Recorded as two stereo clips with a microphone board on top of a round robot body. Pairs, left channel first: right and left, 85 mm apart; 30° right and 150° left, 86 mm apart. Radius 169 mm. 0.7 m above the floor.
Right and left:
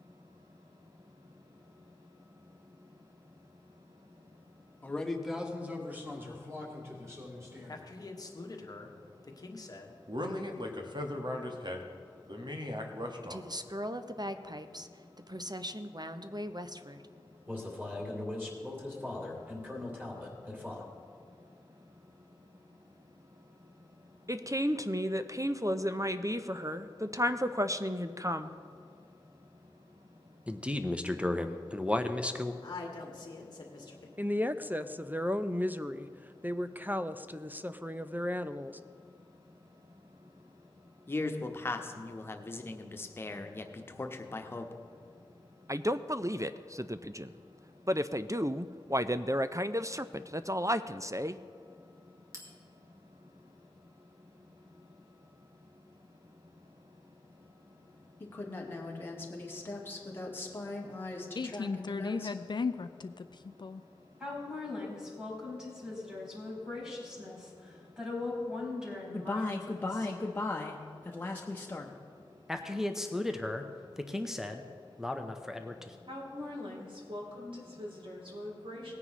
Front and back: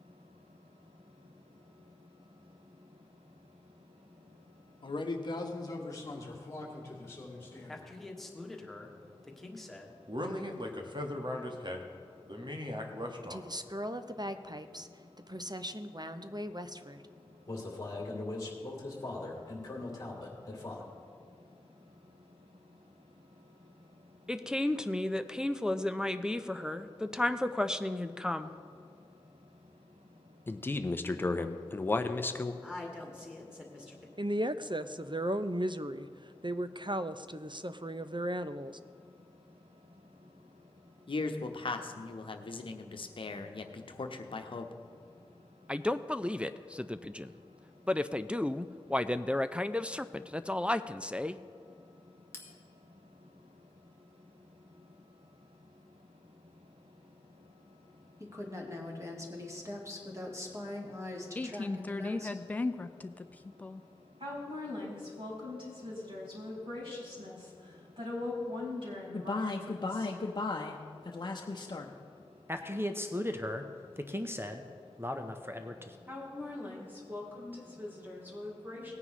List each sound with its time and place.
4.8 s a man speaking: 20° right, 1.2 m; by 7.9 s 35° left, 4.5 m
7.7 s a man speaking: 115° right, 1.6 m
10.1 s a man speaking: 120° left, 1.5 m
13.2 s a woman speaking: 120° left, 0.7 m
17.5 s a man speaking: 20° left, 3 m
24.3 s a woman speaking: 70° left, 0.7 m
30.5 s a man speaking: 20° left, 0.9 m
32.6 s a woman speaking: 130° right, 2 m
34.2 s a woman speaking: 155° left, 0.6 m
41.1 s a man speaking: 30° right, 1.1 m
45.7 s a man speaking: 80° left, 0.5 m
52.3 s a bell: 35° left, 1.5 m
58.2 s a woman speaking: 155° right, 2.0 m
61.4 s a woman speaking: 100° right, 0.6 m
64.2 s a woman speaking: 175° left, 4.5 m
69.1 s a man speaking: 30° right, 1.0 m
72.5 s a man speaking: 170° left, 0.9 m
76.1 s a woman speaking: 85° left, 3 m